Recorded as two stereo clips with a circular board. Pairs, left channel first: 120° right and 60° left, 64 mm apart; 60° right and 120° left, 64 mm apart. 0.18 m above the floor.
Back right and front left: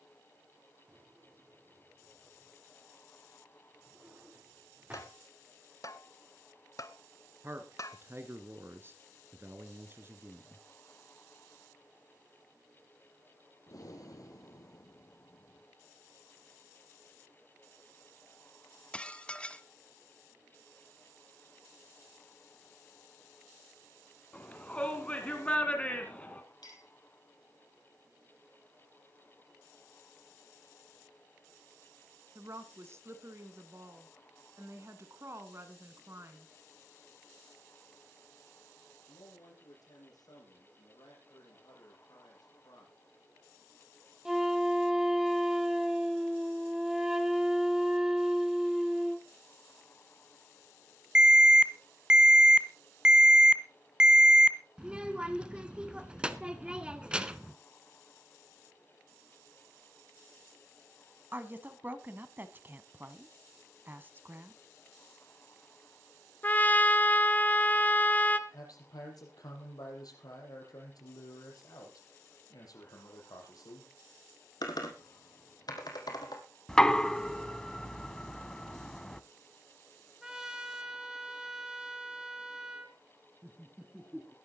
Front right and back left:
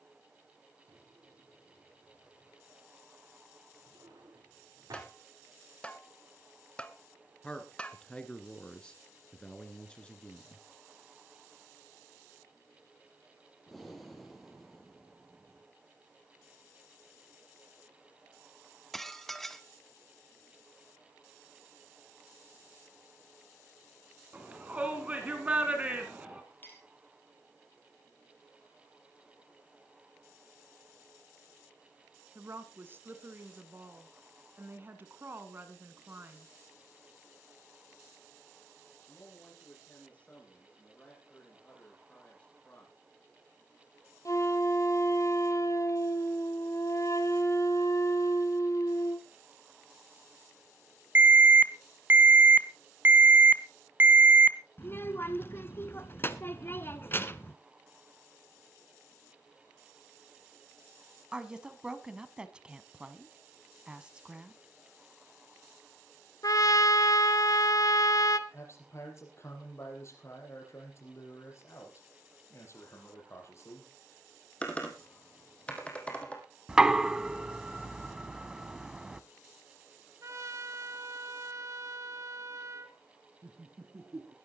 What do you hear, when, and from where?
0.9 s a drawer: 125° left, 6.5 m
4.9 s tapping: 130° right, 0.9 m
7.4 s a man speaking: 15° left, 1.9 m
13.7 s breathing: 150° right, 2.5 m
18.9 s dishes clattering: 135° right, 0.7 m
24.3 s a shout: straight behind, 2.0 m
26.6 s a clink: 115° right, 3.5 m
32.4 s a woman speaking: 80° left, 1.8 m
39.1 s a man speaking: 130° right, 8 m
44.2 s a flute: 25° right, 0.9 m
51.1 s an alarm: 120° left, 1.2 m
54.8 s a child speaking: 15° right, 1.2 m
61.3 s a woman speaking: 60° left, 1.1 m
66.4 s a trumpet: 60° right, 1.0 m
68.5 s a man speaking: 105° right, 5.5 m
74.6 s typing on a keyboard: 130° right, 2.5 m
76.7 s knocking: straight behind, 0.7 m
80.2 s a trumpet: 140° left, 2 m
83.4 s laughter: 125° left, 2 m